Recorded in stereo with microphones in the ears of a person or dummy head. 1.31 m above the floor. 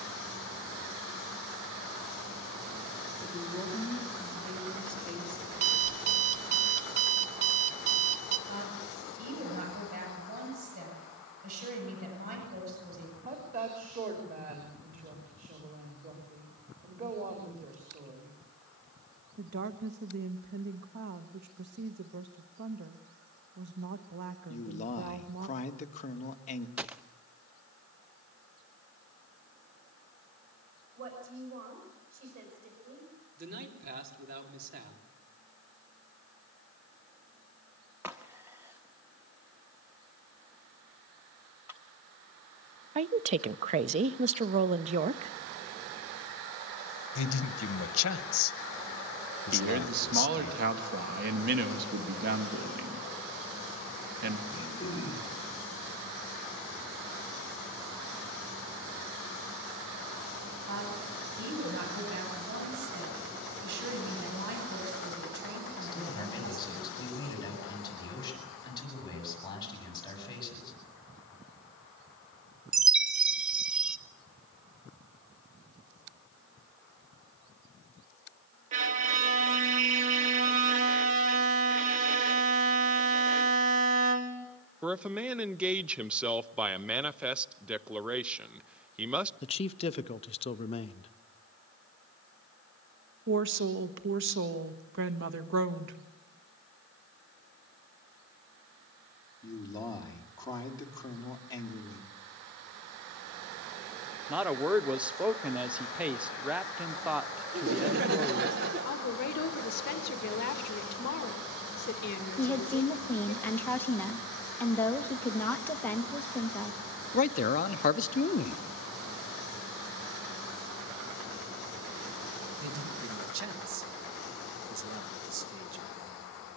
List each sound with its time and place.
3.2 s a woman speaking: 10° left (ahead or behind), 3 m
5.5 s an alarm clock: 25° right (ahead or behind), 0.7 m
8.5 s a woman speaking: 45° right (ahead or behind), 8.5 m
13.2 s a woman speaking: 45° right (ahead or behind), 4 m
19.4 s a woman speaking: 60° right (ahead or behind), 1.1 m
24.5 s a man speaking: 45° left (ahead or behind), 1.3 m
26.8 s a gunshot: 5° right (ahead or behind), 0.8 m
30.9 s a woman speaking: 50° right (ahead or behind), 5.5 m
33.4 s a man speaking: 50° right (ahead or behind), 4 m
38.0 s a crack: 10° right (ahead or behind), 0.8 m
43.0 s a woman speaking: 35° right (ahead or behind), 0.5 m
47.1 s a man speaking: 80° left, 1.1 m
49.5 s a man speaking: 50° right (ahead or behind), 1.6 m
54.5 s throat clearing: 30° left (ahead or behind), 6.5 m
60.7 s a woman speaking: 60° right (ahead or behind), 8.5 m
65.8 s a man speaking: 25° left (ahead or behind), 7.5 m
72.7 s a chime: 5° right (ahead or behind), 0.8 m
78.7 s a violin: 40° right (ahead or behind), 1.3 m
84.8 s a man speaking: 5° right (ahead or behind), 0.6 m
89.4 s a man speaking: 30° left (ahead or behind), 0.6 m
93.3 s a woman speaking: 65° right (ahead or behind), 1.6 m
99.4 s a man speaking: 25° left (ahead or behind), 2.5 m
104.3 s a man speaking: 10° right (ahead or behind), 0.8 m
107.5 s laughter: 55° right (ahead or behind), 1.6 m
108.8 s a woman speaking: 55° left (ahead or behind), 1.5 m
112.4 s a woman speaking: 15° left (ahead or behind), 1.6 m
117.1 s a man speaking: 40° left (ahead or behind), 0.7 m
122.6 s a man speaking: 75° right (ahead or behind), 1.8 m